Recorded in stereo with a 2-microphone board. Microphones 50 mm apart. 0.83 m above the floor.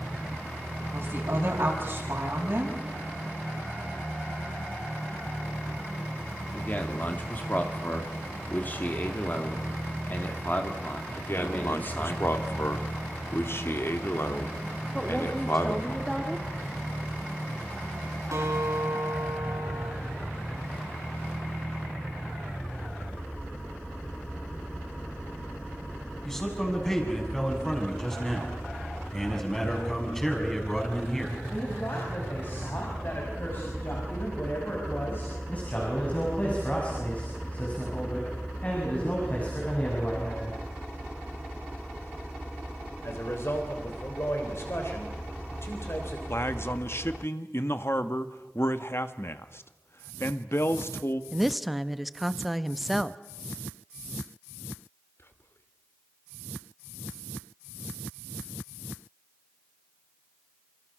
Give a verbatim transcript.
Was the other out to spy on them? Again, lunch was brought for her, which she ate alone, and at five o'clock, Again, lunch was brought for her, which she ate alone, but and at five o'clock. About it? He slipped on the pavement and fell in front of me just now. And as a matter of common charity, I brought him in here. You thought that they saw that accursed document, whatever it was? Miss Tuttle, there's no place for us, says Mister Holbrook, and there's no place for any other white man. As a result of the foregoing discussion, two types of flags on the shipping in the harbor were at half-mast, and bells tolled. And this time it is Katsai himself.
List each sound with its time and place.
0.9 s a woman speaking: 55° right (ahead or behind), 5.5 m
6.5 s a man speaking: 35° left (ahead or behind), 2.5 m
11.2 s a man speaking: 55° left (ahead or behind), 2 m
14.9 s a woman speaking: 5° left (ahead or behind), 2 m
18.3 s a guitar: 75° right (ahead or behind), 4.5 m
26.2 s a man speaking: 10° left (ahead or behind), 6.5 m
31.5 s a woman speaking: 45° left (ahead or behind), 7 m
35.5 s a man speaking: 30° left (ahead or behind), 7 m
43.0 s a man speaking: 60° left (ahead or behind), 3.5 m
46.3 s a man speaking: 55° left (ahead or behind), 1.4 m
51.3 s a woman speaking: centre (ahead or behind), 0.9 m
55.2 s whispering: 50° left (ahead or behind), 2 m